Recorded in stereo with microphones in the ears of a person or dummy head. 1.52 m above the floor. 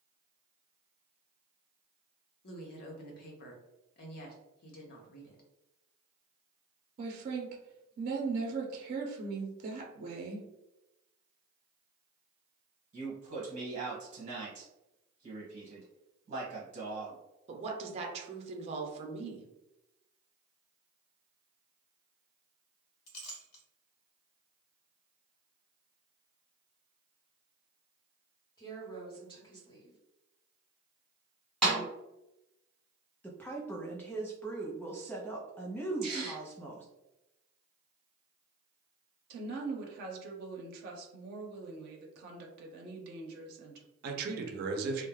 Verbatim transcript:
Louis had opened the paper, and yet he did not read it. Why, Frank, Ned never cared for me that way. You put me out tonight, he repeated, like a dog. But what does that truth involve for me? Pierre rose and took his leave. The Piper and his brood will set up a new cosmos. To none would Hasdrubal entrust more willingly the conduct of any dangerous enterprise. I treated her as if she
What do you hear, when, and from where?
2.4 s a woman speaking: 60° left (ahead or behind), 0.7 m
7.0 s a woman speaking: 50° right (ahead or behind), 0.6 m
12.9 s a man speaking: 45° right (ahead or behind), 1.3 m
17.5 s a woman speaking: 35° right (ahead or behind), 0.6 m
23.1 s a clink: 50° left (ahead or behind), 0.8 m
28.6 s a woman speaking: 25° left (ahead or behind), 1.0 m
31.6 s a snare drum: 5° left (ahead or behind), 1.0 m
33.2 s a woman speaking: 10° left (ahead or behind), 0.5 m
36.0 s a gasp: 45° right (ahead or behind), 1.3 m
39.3 s a woman speaking: 55° right (ahead or behind), 0.6 m
44.0 s a man speaking: 55° right (ahead or behind), 0.6 m